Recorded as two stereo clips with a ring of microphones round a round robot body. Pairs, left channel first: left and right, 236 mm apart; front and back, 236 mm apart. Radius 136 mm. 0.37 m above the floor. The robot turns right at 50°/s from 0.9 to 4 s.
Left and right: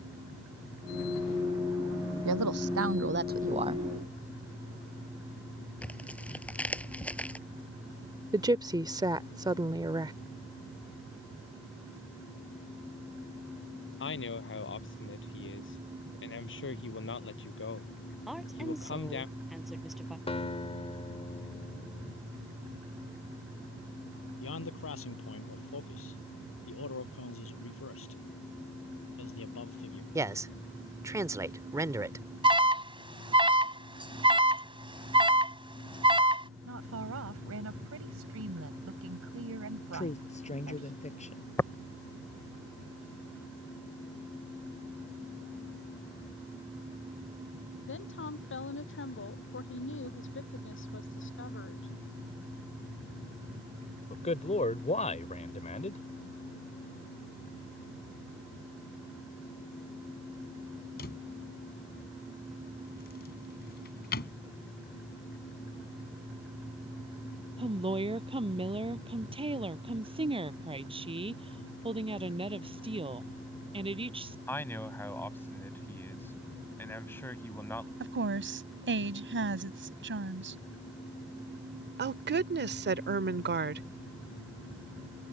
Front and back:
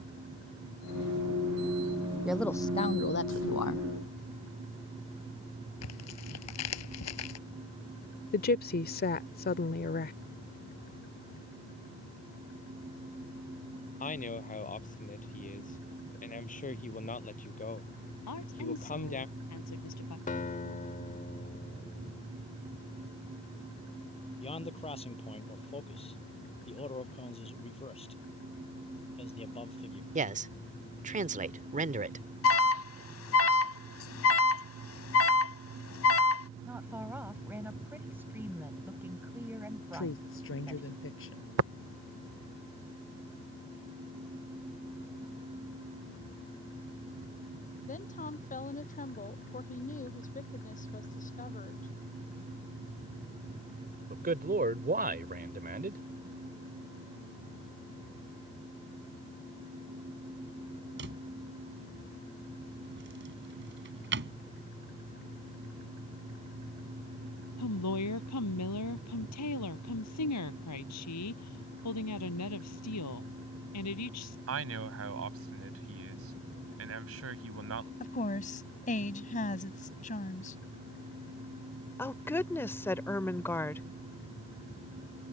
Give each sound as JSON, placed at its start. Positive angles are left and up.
{"t": 2.2, "sound": "a woman speaking", "azimuth_deg": -95}
{"t": 5.8, "sound": "tearing paper", "azimuth_deg": 5}
{"t": 8.3, "sound": "a woman speaking", "azimuth_deg": -25}
{"t": 14.0, "sound": "a man speaking", "azimuth_deg": 55}
{"t": 18.3, "sound": "a woman speaking", "azimuth_deg": 0}
{"t": 20.3, "sound": "a guitar", "azimuth_deg": 35}
{"t": 24.4, "sound": "a man speaking", "azimuth_deg": 65}
{"t": 30.1, "sound": "a man speaking", "azimuth_deg": -155}
{"t": 32.4, "sound": "an alarm", "azimuth_deg": -20}
{"t": 36.6, "sound": "a woman speaking", "azimuth_deg": -100}
{"t": 39.9, "sound": "a woman speaking", "azimuth_deg": 30}
{"t": 41.6, "sound": "tapping", "azimuth_deg": 170}
{"t": 47.9, "sound": "a woman speaking", "azimuth_deg": 55}
{"t": 54.1, "sound": "a man speaking", "azimuth_deg": 145}
{"t": 61.0, "sound": "a drawer", "azimuth_deg": 145}
{"t": 67.6, "sound": "a woman speaking", "azimuth_deg": -25}
{"t": 74.5, "sound": "a man speaking", "azimuth_deg": 170}
{"t": 78.0, "sound": "a woman speaking", "azimuth_deg": -60}
{"t": 82.0, "sound": "a woman speaking", "azimuth_deg": -75}